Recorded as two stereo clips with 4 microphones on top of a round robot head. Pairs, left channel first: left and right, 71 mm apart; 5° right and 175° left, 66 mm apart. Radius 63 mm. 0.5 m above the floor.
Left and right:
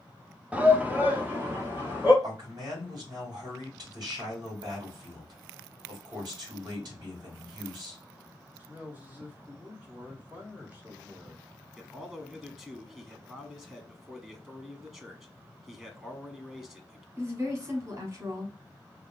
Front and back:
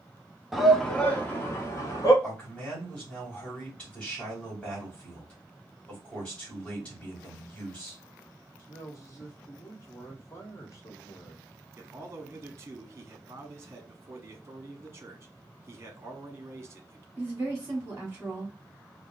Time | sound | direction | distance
0.5 | a shout | 110° right | 0.8 m
2.2 | a man speaking | 85° right | 2.5 m
8.6 | a man speaking | 25° right | 1.4 m
11.8 | a man speaking | 160° right | 1.1 m
17.2 | a woman speaking | 125° right | 2.5 m